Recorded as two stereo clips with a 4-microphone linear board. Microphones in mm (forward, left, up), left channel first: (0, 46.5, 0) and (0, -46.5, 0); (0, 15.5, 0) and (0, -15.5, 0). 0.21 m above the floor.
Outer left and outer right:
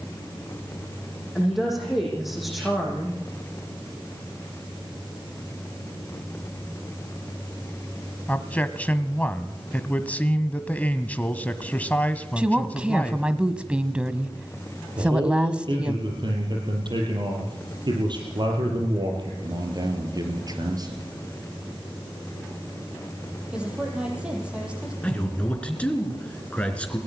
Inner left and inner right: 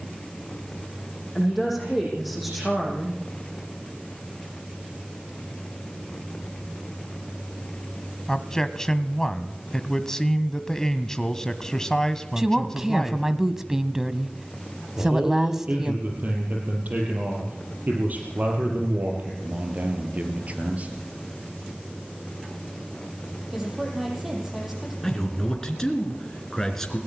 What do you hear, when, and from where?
1.4 s a woman speaking: centre (ahead or behind), 8.5 m
8.3 s a man speaking: 15° left (ahead or behind), 1.2 m
12.4 s a woman speaking: 10° right (ahead or behind), 1.3 m
15.0 s a man speaking: 55° right (ahead or behind), 6 m
19.4 s a man speaking: 45° right (ahead or behind), 4 m
23.5 s a woman speaking: 10° right (ahead or behind), 6 m
25.0 s a man speaking: 15° left (ahead or behind), 3.5 m